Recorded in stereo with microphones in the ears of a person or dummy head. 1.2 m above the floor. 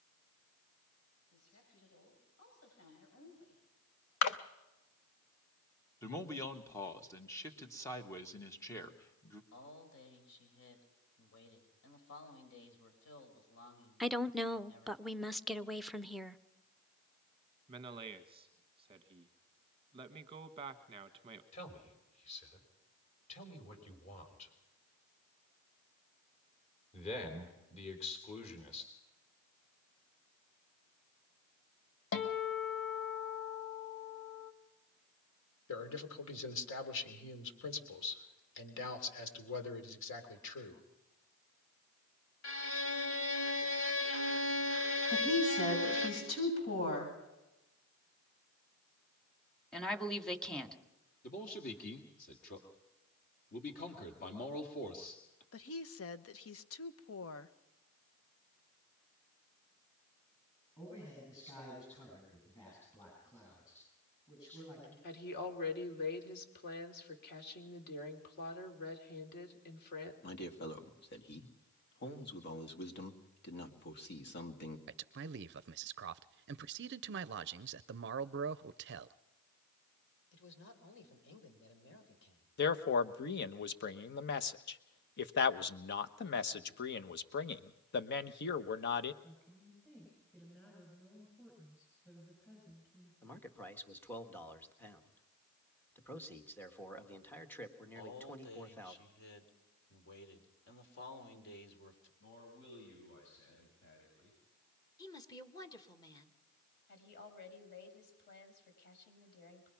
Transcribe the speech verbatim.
De Morbihan paused and shifted sideways in his chair. I don't know, but we must get away from here. Menelaus, said he, let me go back now to my... Tell me, he said. Tell me what you want. Then the exclusionist. There are difficulties in establishing Hume's principles, and doubts as to whether it is exactly true. But he said that he's too poor. And I believe they can't. The Bolsheviki, said Trupp, will be conquered by moral force. But he said that he's too poor. Overhead, the sky was covered with vast black clouds, which were like... Had he already laid his plans for catching the daring plotter red-handed in France? My dear fellow, said he, Holmes, with all his wisdom, did not foresee something... I took my leave of Missus Croft and proceeded to my lodgings at the Marlborough Hotel. It was not only from England that America came. Therefore, Brian was bringing the message. If that was not the message Brian was bringing, the men here were not in... The market price was twelve dollars the pound. The proceeds, therefore, of the entire trip were nearly twenty-four thousand dollars. She hid and waited, and the following days were... Nor will you, I said emphatically. He must be a wonderful man. Had he already laid his plans for catching the daring...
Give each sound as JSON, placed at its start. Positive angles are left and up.
{"t": 1.3, "sound": "a woman speaking", "side_deg": 85, "distance_m": 6.0}
{"t": 4.2, "sound": "a splash", "side_deg": 60, "distance_m": 1.0}
{"t": 6.0, "sound": "a man speaking", "side_deg": 15, "distance_m": 1.4}
{"t": 9.5, "sound": "a man speaking", "side_deg": 75, "distance_m": 5.5}
{"t": 14.0, "sound": "a woman speaking", "side_deg": 5, "distance_m": 0.7}
{"t": 17.7, "sound": "a man speaking", "side_deg": -25, "distance_m": 1.4}
{"t": 21.5, "sound": "a man speaking", "side_deg": 40, "distance_m": 5.5}
{"t": 26.9, "sound": "a man speaking", "side_deg": 35, "distance_m": 3.5}
{"t": 32.1, "sound": "a guitar", "side_deg": 55, "distance_m": 1.5}
{"t": 35.7, "sound": "a man speaking", "side_deg": 70, "distance_m": 3.0}
{"t": 42.4, "sound": "a violin", "side_deg": 80, "distance_m": 4.0}
{"t": 45.1, "sound": "a woman speaking", "side_deg": 80, "distance_m": 7.5}
{"t": 49.7, "sound": "a woman speaking", "side_deg": 5, "distance_m": 1.9}
{"t": 51.2, "sound": "a man speaking", "side_deg": 50, "distance_m": 2.0}
{"t": 55.5, "sound": "a woman speaking", "side_deg": 75, "distance_m": 1.0}
{"t": 60.8, "sound": "a man speaking", "side_deg": 20, "distance_m": 8.5}
{"t": 65.0, "sound": "a woman speaking", "side_deg": 60, "distance_m": 4.0}
{"t": 70.2, "sound": "a man speaking", "side_deg": 55, "distance_m": 2.0}
{"t": 74.9, "sound": "a man speaking", "side_deg": -50, "distance_m": 0.5}
{"t": 80.3, "sound": "a man speaking", "side_deg": 65, "distance_m": 4.5}
{"t": 82.6, "sound": "a man speaking", "side_deg": 60, "distance_m": 1.0}
{"t": 89.2, "sound": "a woman speaking", "side_deg": 10, "distance_m": 7.0}
{"t": 93.2, "sound": "a man speaking", "side_deg": 10, "distance_m": 1.6}
{"t": 98.0, "sound": "a man speaking", "side_deg": 60, "distance_m": 4.0}
{"t": 102.2, "sound": "a man speaking", "side_deg": 70, "distance_m": 7.0}
{"t": 105.0, "sound": "a woman speaking", "side_deg": 25, "distance_m": 1.8}
{"t": 106.9, "sound": "a woman speaking", "side_deg": 55, "distance_m": 5.5}